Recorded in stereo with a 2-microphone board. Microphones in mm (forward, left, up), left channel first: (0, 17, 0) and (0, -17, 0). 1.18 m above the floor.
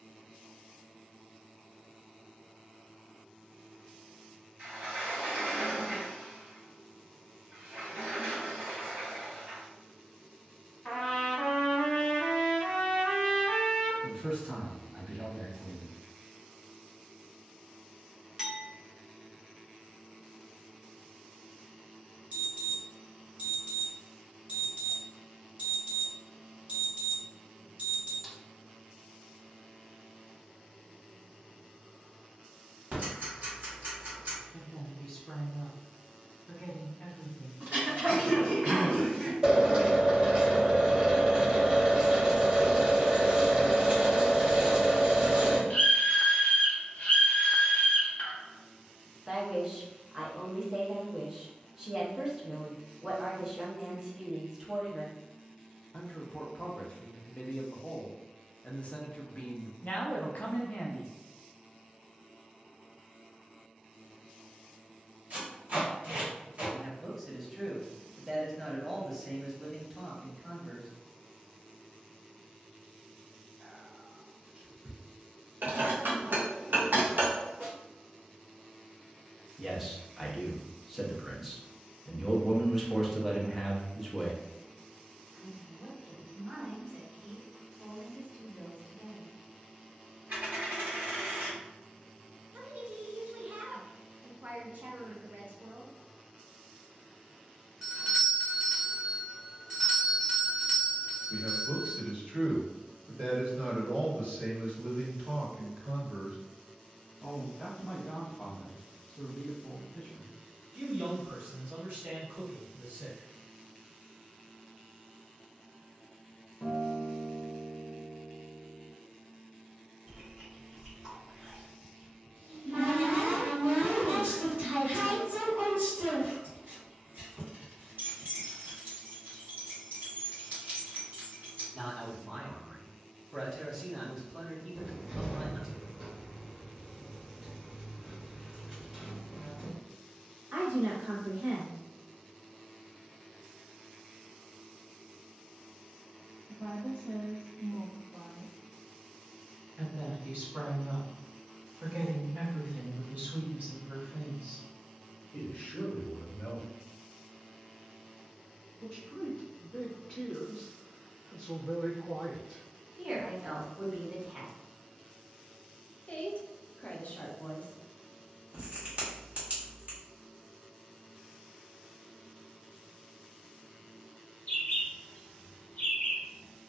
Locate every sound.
4.6 s a sliding door: 60° right (ahead or behind), 1.1 m
10.8 s a trumpet: 15° left (ahead or behind), 1.1 m
14.0 s a man speaking: 40° right (ahead or behind), 1.2 m
18.4 s a clink: 15° right (ahead or behind), 0.7 m
22.3 s an alarm: 45° right (ahead or behind), 1.3 m
28.2 s a snare drum: 10° right (ahead or behind), 0.5 m
32.9 s ticking: 65° right (ahead or behind), 1.4 m
34.5 s a woman speaking: 5° left (ahead or behind), 0.7 m
37.6 s throat clearing: 50° right (ahead or behind), 1.7 m
39.4 s a drill: 30° right (ahead or behind), 0.8 m
45.7 s a scream: 40° left (ahead or behind), 0.7 m
49.3 s a woman speaking: 20° right (ahead or behind), 0.8 m
55.9 s a man speaking: 35° left (ahead or behind), 0.5 m
59.8 s a man speaking: 55° left (ahead or behind), 0.7 m
65.3 s tape being pulled: 45° right (ahead or behind), 1.2 m
66.7 s a man speaking: centre (ahead or behind), 0.8 m
73.6 s whispering: 15° right (ahead or behind), 0.5 m
75.6 s dishes clattering: 70° right (ahead or behind), 0.6 m
77.6 s a snare drum: 65° right (ahead or behind), 1.3 m
79.6 s a man speaking: 5° right (ahead or behind), 0.6 m
85.3 s a woman speaking: 70° right (ahead or behind), 1.3 m
90.3 s a dropped coin: 65° right (ahead or behind), 1.6 m
92.5 s a woman speaking: 65° right (ahead or behind), 0.5 m
97.8 s a doorbell: 20° right (ahead or behind), 1.0 m
101.3 s a man speaking: 85° right, 1.4 m
107.2 s a man speaking: 30° left (ahead or behind), 0.8 m
110.7 s a man speaking: 70° right (ahead or behind), 1.6 m
116.6 s a guitar: 45° left (ahead or behind), 0.6 m
120.1 s chewing: 20° right (ahead or behind), 1.4 m
121.8 s a cupboard door: 60° right (ahead or behind), 1.5 m
128.0 s keys jangling: 70° right (ahead or behind), 1.6 m
131.7 s a man speaking: 5° right (ahead or behind), 1.0 m
134.8 s a cupboard door: 15° right (ahead or behind), 1.3 m
140.5 s a woman speaking: 65° right (ahead or behind), 0.7 m
146.5 s a woman speaking: 60° right (ahead or behind), 0.8 m
149.8 s a woman speaking: 60° right (ahead or behind), 1.1 m
155.3 s a man speaking: 55° left (ahead or behind), 0.8 m
158.8 s a man speaking: 15° left (ahead or behind), 0.5 m
163.0 s a woman speaking: 20° right (ahead or behind), 0.8 m
166.1 s a woman speaking: 45° left (ahead or behind), 0.5 m
168.5 s a crack: 45° right (ahead or behind), 1.0 m
174.5 s a bird: 40° left (ahead or behind), 0.7 m